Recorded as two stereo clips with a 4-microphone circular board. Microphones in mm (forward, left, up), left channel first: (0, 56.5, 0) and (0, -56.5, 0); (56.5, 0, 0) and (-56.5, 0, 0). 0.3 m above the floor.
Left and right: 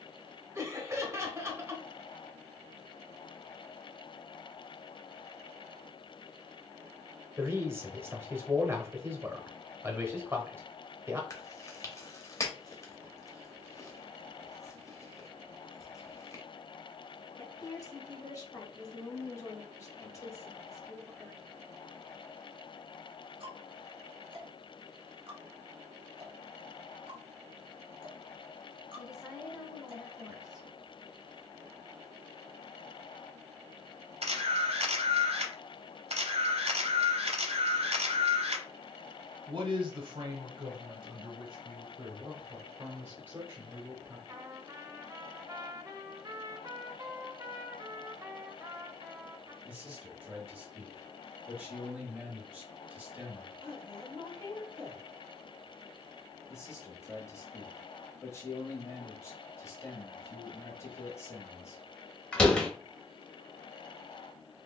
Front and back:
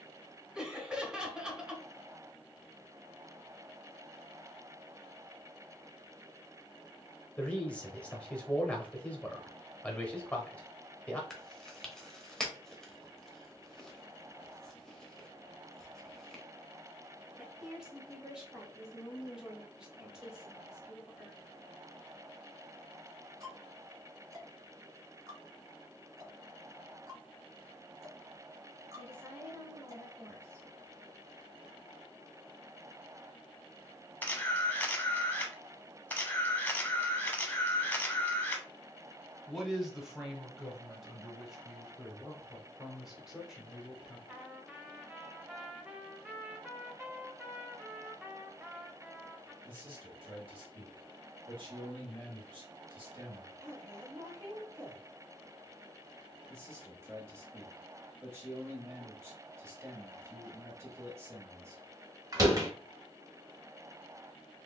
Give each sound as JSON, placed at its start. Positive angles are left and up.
{"t": 0.6, "sound": "laughter", "azimuth_deg": -105, "distance_m": 0.9}
{"t": 7.4, "sound": "a man speaking", "azimuth_deg": -60, "distance_m": 0.9}
{"t": 11.3, "sound": "chewing", "azimuth_deg": 80, "distance_m": 0.8}
{"t": 17.4, "sound": "a woman speaking", "azimuth_deg": 105, "distance_m": 1.4}
{"t": 23.4, "sound": "ticking", "azimuth_deg": -125, "distance_m": 1.3}
{"t": 28.9, "sound": "a woman speaking", "azimuth_deg": -165, "distance_m": 1.2}
{"t": 34.2, "sound": "a camera shutter", "azimuth_deg": -75, "distance_m": 0.7}
{"t": 39.5, "sound": "a man speaking", "azimuth_deg": -95, "distance_m": 1.2}
{"t": 42.0, "sound": "a man speaking", "azimuth_deg": -100, "distance_m": 0.9}
{"t": 44.3, "sound": "a trumpet", "azimuth_deg": -110, "distance_m": 0.7}
{"t": 49.6, "sound": "a man speaking", "azimuth_deg": -165, "distance_m": 2.5}
{"t": 53.6, "sound": "a woman speaking", "azimuth_deg": -150, "distance_m": 1.8}
{"t": 56.5, "sound": "a man speaking", "azimuth_deg": 135, "distance_m": 1.0}
{"t": 62.3, "sound": "a door slam", "azimuth_deg": 165, "distance_m": 0.8}